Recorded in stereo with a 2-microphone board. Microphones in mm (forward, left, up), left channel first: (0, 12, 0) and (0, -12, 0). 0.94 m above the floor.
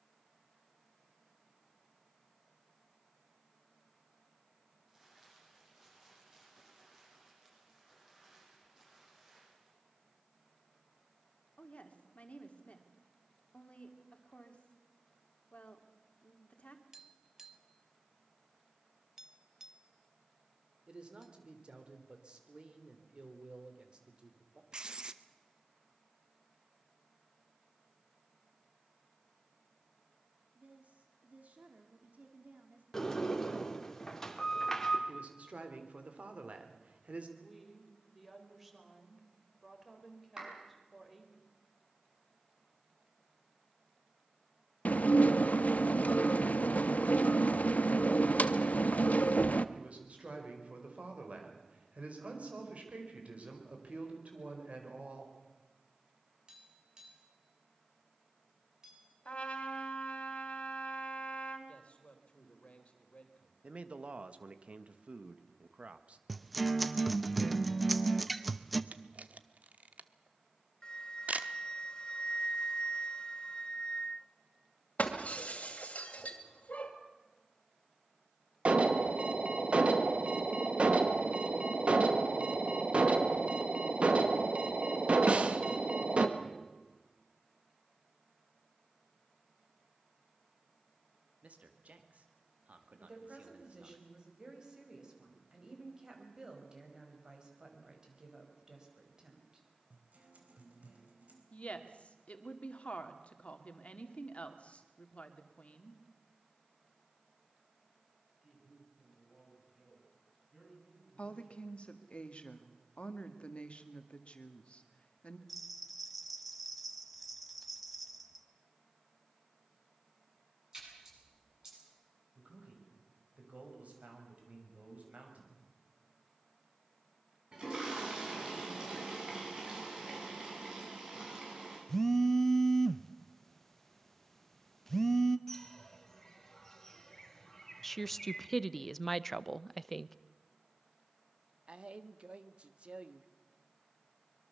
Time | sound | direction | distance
4.9 | crumpling | 20° right (ahead or behind) | 9 m
11.6 | a woman speaking | 65° left (ahead or behind) | 2.5 m
16.9 | tapping | 20° right (ahead or behind) | 1.2 m
20.9 | a man speaking | 40° right (ahead or behind) | 3 m
24.7 | writing | 35° right (ahead or behind) | 0.9 m
30.6 | a woman speaking | 75° right (ahead or behind) | 2.5 m
32.9 | a sliding door | 15° left (ahead or behind) | 2.5 m
35.1 | a man speaking | 60° right (ahead or behind) | 3 m
37.4 | a woman speaking | 10° right (ahead or behind) | 4.5 m
40.4 | a clap | 30° right (ahead or behind) | 6 m
44.9 | dishes clattering | 85° left | 0.8 m
49.8 | a man speaking | 60° right (ahead or behind) | 5 m
56.5 | tapping | 30° right (ahead or behind) | 7 m
59.2 | a trumpet | 50° left (ahead or behind) | 3 m
61.7 | a man speaking | 55° left (ahead or behind) | 3 m
63.6 | a man speaking | 55° right (ahead or behind) | 1.4 m
66.3 | a guitar | centre (ahead or behind) | 0.8 m
68.9 | a camera shutter | 75° right (ahead or behind) | 1.0 m
70.8 | a flute | 35° left (ahead or behind) | 0.9 m
75.0 | breaking glass | 70° left (ahead or behind) | 2.5 m
78.7 | an alarm | 50° right (ahead or behind) | 1.7 m
85.3 | a snare drum | 50° right (ahead or behind) | 1.4 m
91.4 | a man speaking | 70° right (ahead or behind) | 2.5 m
93.0 | a woman speaking | 30° right (ahead or behind) | 5 m
99.9 | a guitar | 75° right (ahead or behind) | 3.5 m
101.5 | a woman speaking | 55° left (ahead or behind) | 2 m
108.4 | a man speaking | 25° right (ahead or behind) | 8 m
111.2 | a woman speaking | 50° left (ahead or behind) | 1.9 m
115.5 | a bell | 5° right (ahead or behind) | 1.6 m
120.7 | a splash | 30° right (ahead or behind) | 9 m
122.3 | a man speaking | 70° right (ahead or behind) | 5.5 m
127.5 | a toilet flushing | 35° right (ahead or behind) | 8.5 m
131.9 | a phone buzzing | 15° left (ahead or behind) | 0.7 m
135.5 | a bird | 15° left (ahead or behind) | 1.9 m
137.8 | a woman speaking | 10° left (ahead or behind) | 0.6 m
141.7 | a man speaking | 50° right (ahead or behind) | 1.3 m